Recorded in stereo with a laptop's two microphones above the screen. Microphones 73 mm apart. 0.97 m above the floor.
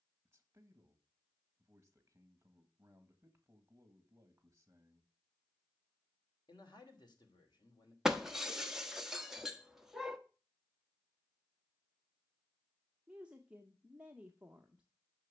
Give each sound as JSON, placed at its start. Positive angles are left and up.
{"t": 0.2, "sound": "a man speaking", "side_deg": -35, "distance_m": 1.5}
{"t": 6.5, "sound": "a man speaking", "side_deg": 80, "distance_m": 2.5}
{"t": 8.1, "sound": "breaking glass", "side_deg": -5, "distance_m": 0.7}
{"t": 13.1, "sound": "a woman speaking", "side_deg": -15, "distance_m": 0.7}